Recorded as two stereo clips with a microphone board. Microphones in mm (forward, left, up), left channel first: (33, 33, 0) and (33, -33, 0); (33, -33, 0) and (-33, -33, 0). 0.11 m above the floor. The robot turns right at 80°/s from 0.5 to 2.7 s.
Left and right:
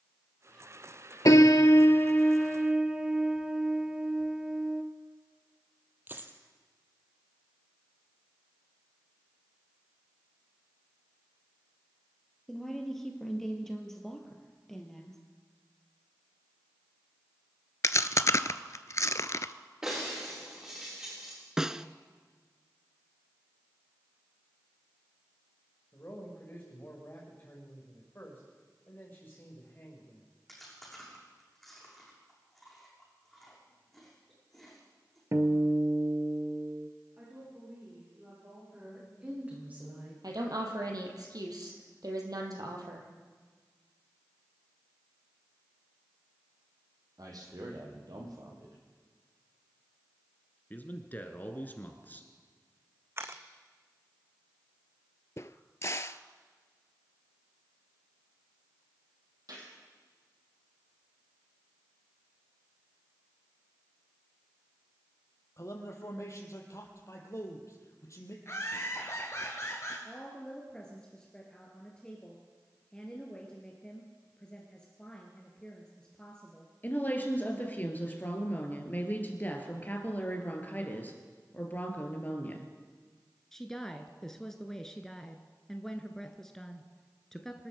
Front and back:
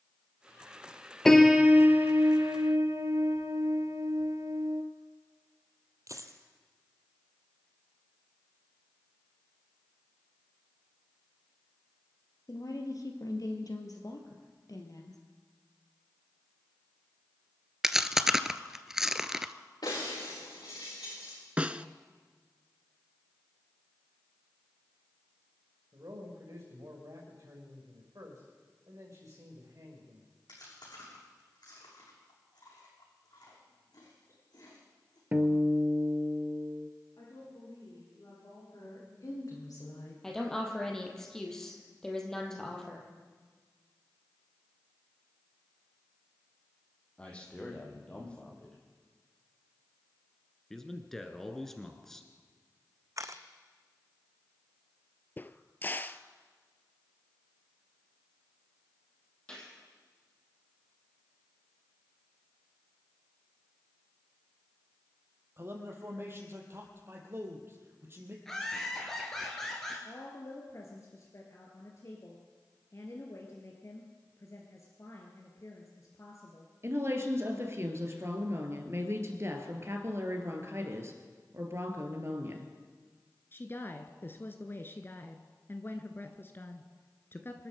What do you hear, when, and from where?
1.2 s a piano: 80° left, 1.0 m; by 4.8 s 165° right, 1.0 m
6.1 s a dropped coin: 145° right, 1.3 m
12.5 s a woman speaking: 5° left, 3 m
17.8 s chewing: 100° left, 0.6 m
19.8 s breaking glass: 10° right, 7.5 m
21.6 s a snare drum: 150° right, 0.5 m
25.9 s a man speaking: 145° left, 6.5 m
30.5 s chewing: straight ahead, 6.5 m
35.3 s a guitar: 120° right, 1.2 m
37.2 s a woman speaking: 35° right, 8 m
38.7 s a woman speaking: 25° right, 8 m
40.2 s a woman speaking: 85° right, 3.5 m
47.2 s a man speaking: 75° right, 4.5 m
50.7 s a man speaking: 75° left, 1.6 m
53.2 s a camera shutter: 140° right, 1.1 m
55.4 s a crack: 55° left, 0.6 m
59.5 s a gunshot: 75° right, 4 m
65.6 s a man speaking: 130° left, 3.5 m
68.5 s laughter: 80° left, 1.9 m
70.0 s a woman speaking: 15° left, 2.5 m
76.8 s a woman speaking: 145° left, 2.5 m
83.5 s a woman speaking: 10° left, 1.2 m